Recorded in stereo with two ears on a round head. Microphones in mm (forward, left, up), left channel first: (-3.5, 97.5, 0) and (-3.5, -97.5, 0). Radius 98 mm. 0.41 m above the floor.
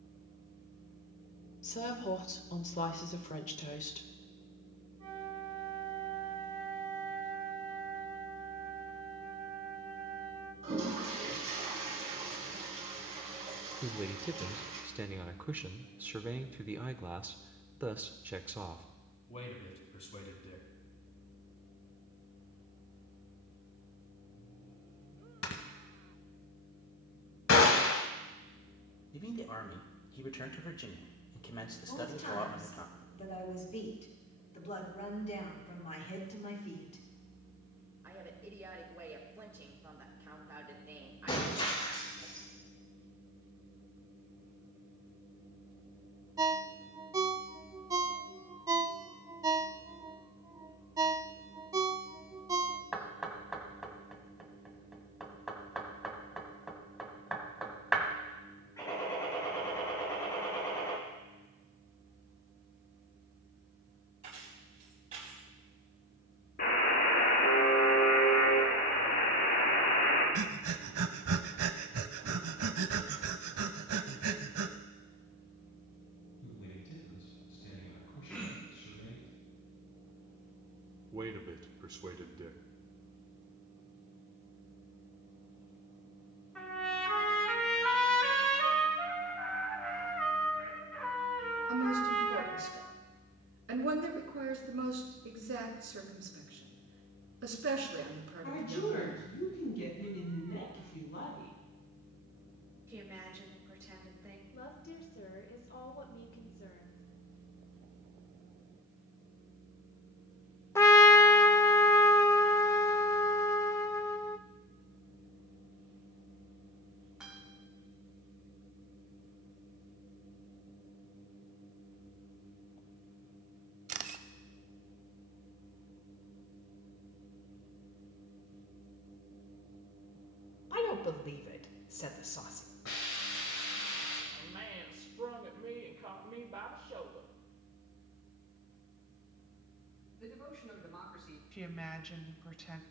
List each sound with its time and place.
1.6 s a woman speaking: 35° left (ahead or behind), 1.2 m
5.0 s a flute: 70° right (ahead or behind), 3.5 m
10.6 s a toilet flushing: 35° right (ahead or behind), 5.5 m
13.8 s a man speaking: 10° right (ahead or behind), 0.8 m
19.3 s a man speaking: 35° left (ahead or behind), 4.5 m
25.4 s snoring: 70° left (ahead or behind), 1.8 m
27.5 s a gunshot: 70° left (ahead or behind), 1.5 m
29.1 s a man speaking: 20° left (ahead or behind), 1.4 m
31.9 s a woman speaking: 35° left (ahead or behind), 4.5 m
38.0 s a woman speaking: 15° right (ahead or behind), 4 m
41.3 s breaking glass: 25° left (ahead or behind), 5 m
46.4 s a ringtone: 15° right (ahead or behind), 0.6 m
52.9 s knocking: centre (ahead or behind), 2 m
58.8 s a gunshot: 15° left (ahead or behind), 7 m
64.2 s keys jangling: 40° right (ahead or behind), 7 m
66.6 s a buzzer: 45° left (ahead or behind), 7.5 m
70.3 s breathing: 80° right, 1.0 m
76.4 s a man speaking: 70° left (ahead or behind), 7.5 m
78.3 s throat clearing: 5° left (ahead or behind), 5.5 m
81.1 s a man speaking: 20° right (ahead or behind), 0.9 m
86.5 s a trumpet: 5° left (ahead or behind), 4 m
91.7 s a woman speaking: 60° right (ahead or behind), 4 m
98.4 s a woman speaking: 55° left (ahead or behind), 6 m
102.9 s a woman speaking: 15° right (ahead or behind), 2.5 m
104.5 s a woman speaking: 50° left (ahead or behind), 1.2 m
110.8 s a trumpet: 15° left (ahead or behind), 0.5 m
117.2 s a guitar: 5° right (ahead or behind), 7 m
123.9 s a camera shutter: 35° right (ahead or behind), 0.6 m
130.7 s a woman speaking: 30° left (ahead or behind), 1.5 m
132.8 s a hiss: 80° left, 7.5 m
134.3 s a woman speaking: 25° right (ahead or behind), 1.5 m
140.2 s a man speaking: 5° left (ahead or behind), 8 m
141.5 s a woman speaking: 5° left (ahead or behind), 1.5 m